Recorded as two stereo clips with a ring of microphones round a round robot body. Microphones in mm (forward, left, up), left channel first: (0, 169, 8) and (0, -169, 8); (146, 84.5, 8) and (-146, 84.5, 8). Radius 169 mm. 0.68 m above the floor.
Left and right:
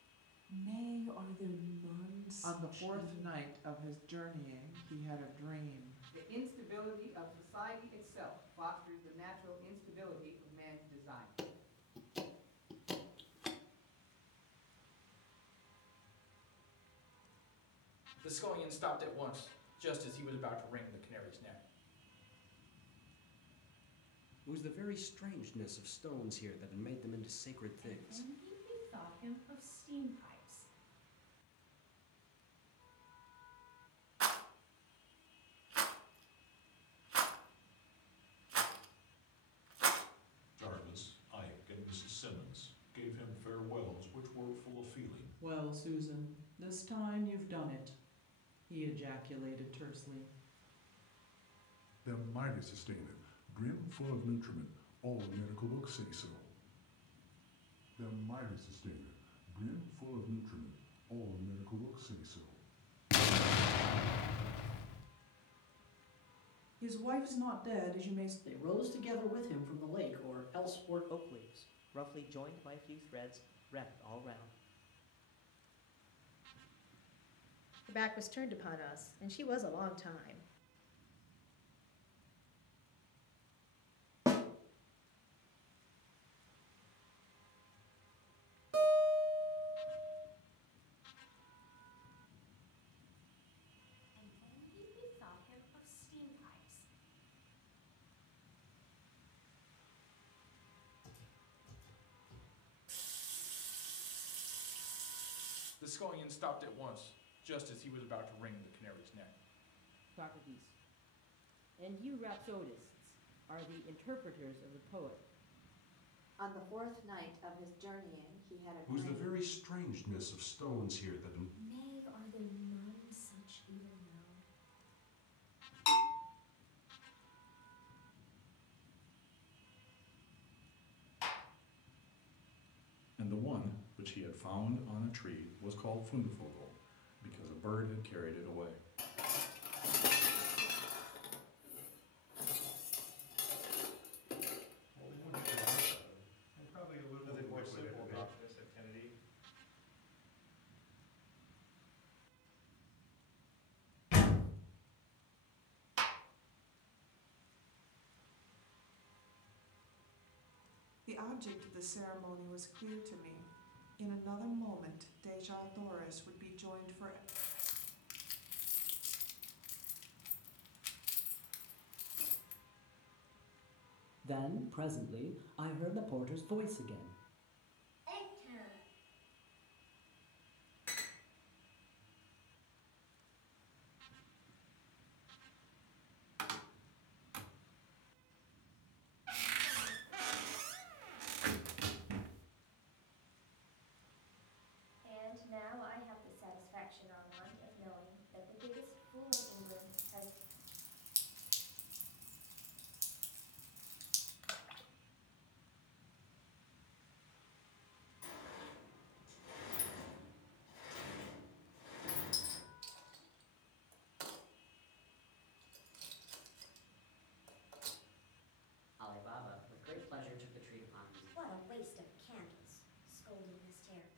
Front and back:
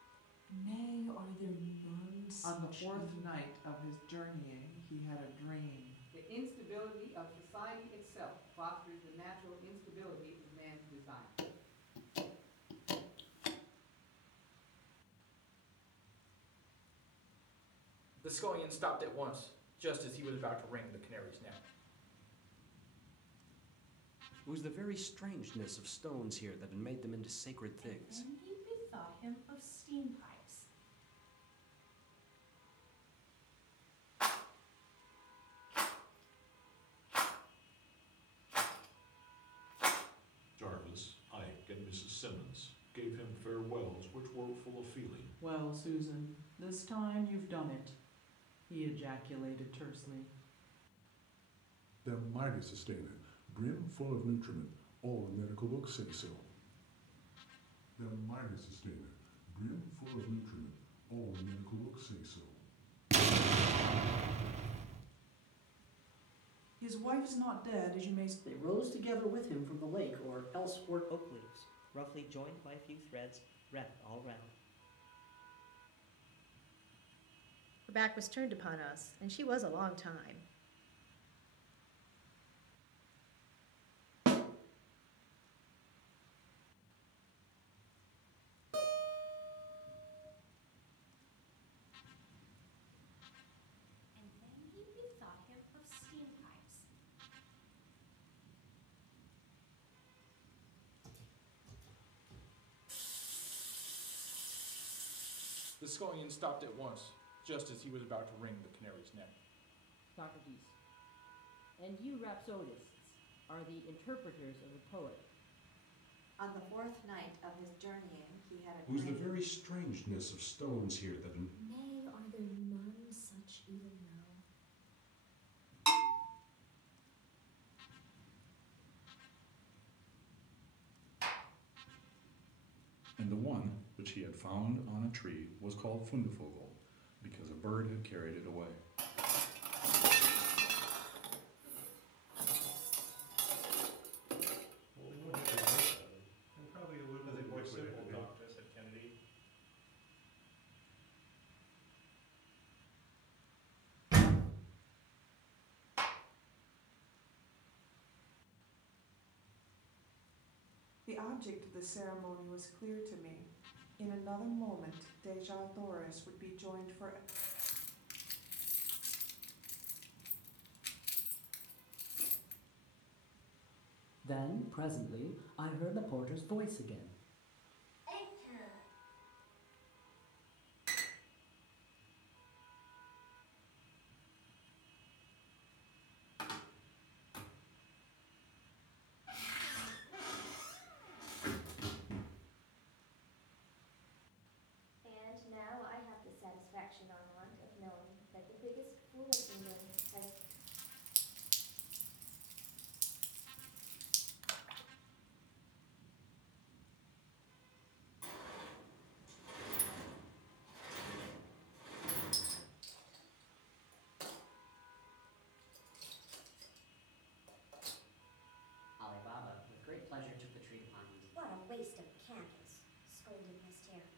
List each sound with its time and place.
0.5 s a woman speaking: 10° right, 1.6 m
2.4 s a woman speaking: 45° right, 0.7 m
6.1 s a man speaking: 100° right, 1.7 m
11.4 s ticking: straight ahead, 0.7 m
18.2 s a man speaking: 95° left, 2 m
24.5 s a man speaking: 90° left, 0.8 m
27.8 s a woman speaking: 150° right, 2.0 m
34.2 s a rattle: 85° right, 0.7 m
40.6 s a man speaking: 95° left, 2.5 m
45.4 s a woman speaking: 105° right, 1.2 m
52.0 s a man speaking: 110° left, 1.5 m
58.0 s a man speaking: 10° right, 1.8 m
63.1 s an explosion: 110° left, 0.8 m
66.8 s a woman speaking: 150° right, 1.5 m
68.5 s a man speaking: 80° left, 2 m
71.1 s a man speaking: 30° left, 0.6 m
77.9 s a woman speaking: 145° left, 0.6 m
84.3 s a snare drum: 170° right, 1.0 m
88.7 s a guitar: 130° right, 2 m
94.2 s a woman speaking: 115° left, 4 m
101.0 s footsteps: 100° left, 2.5 m; by 102.7 s 105° left, 4 m
102.9 s a running tap: 90° right, 2.5 m
105.8 s a man speaking: 105° left, 1.2 m
110.2 s a man speaking: 50° right, 0.5 m
116.4 s a woman speaking: 170° right, 1.7 m
118.9 s a man speaking: 65° left, 2.5 m
121.5 s a woman speaking: 105° left, 2.5 m
125.9 s a bell: 90° left, 5 m
131.2 s a gunshot: 120° left, 2 m
133.2 s a man speaking: 130° left, 1.2 m
139.0 s dishes clattering: 155° left, 0.9 m
144.9 s a man speaking: 125° left, 4.5 m
147.2 s a man speaking: 110° left, 3.5 m
154.1 s a door slam: 100° left, 2.5 m
156.0 s a gunshot: 100° right, 0.6 m
161.1 s a woman speaking: 95° right, 1.2 m
167.3 s keys jangling: 55° left, 1.1 m
174.2 s a man speaking: 50° right, 0.8 m
178.1 s a child speaking: 60° right, 2.5 m
180.9 s a clink: 175° left, 1.4 m
186.4 s a cupboard door: 75° right, 0.7 m
189.3 s a cupboard door: 80° right, 0.6 m
195.0 s a woman speaking: 105° right, 1.6 m
199.3 s dripping: 160° right, 0.9 m
204.4 s a splash: 175° left, 1.0 m
208.2 s a sliding door: 90° left, 5 m
212.8 s a dropped coin: 110° right, 1.3 m
219.0 s a man speaking: 120° right, 1.8 m
221.3 s a woman speaking: 100° left, 4 m